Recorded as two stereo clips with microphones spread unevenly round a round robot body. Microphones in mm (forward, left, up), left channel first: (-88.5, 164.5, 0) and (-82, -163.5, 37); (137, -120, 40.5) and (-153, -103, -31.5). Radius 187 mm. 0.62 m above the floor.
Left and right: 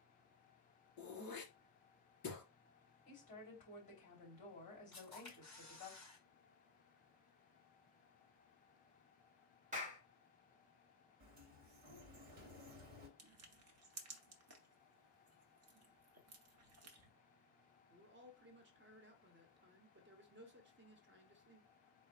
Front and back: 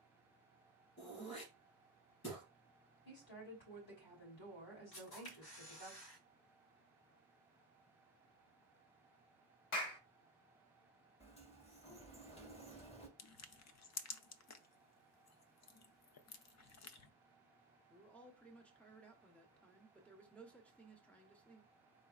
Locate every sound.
1.0 s throat clearing: 45° left, 2.5 m
3.0 s a woman speaking: 20° left, 3 m
4.9 s a camera shutter: 5° left, 3 m
9.7 s a clap: 15° right, 1.1 m
11.2 s a sliding door: 80° right, 1.3 m
13.2 s crushing: 45° right, 0.5 m
17.9 s a man speaking: 110° right, 1.0 m